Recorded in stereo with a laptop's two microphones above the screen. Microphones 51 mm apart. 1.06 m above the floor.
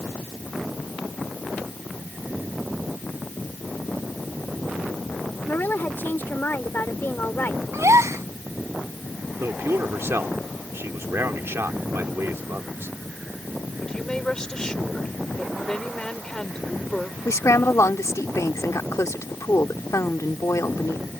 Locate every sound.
5.5 s a woman speaking: 45° left (ahead or behind)
7.7 s a gasp: 65° right (ahead or behind)
9.4 s a man speaking: 55° right (ahead or behind)
13.8 s a woman speaking: 15° left (ahead or behind)
17.2 s a woman speaking: 85° left